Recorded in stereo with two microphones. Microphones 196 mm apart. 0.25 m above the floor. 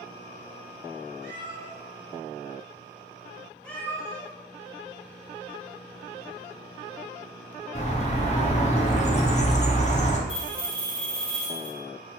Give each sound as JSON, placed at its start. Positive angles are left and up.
{"t": 1.2, "sound": "a cat meowing", "side_deg": -60, "distance_m": 1.2}
{"t": 7.8, "sound": "a bird", "side_deg": 35, "distance_m": 0.5}
{"t": 10.3, "sound": "a bell", "side_deg": 30, "distance_m": 1.4}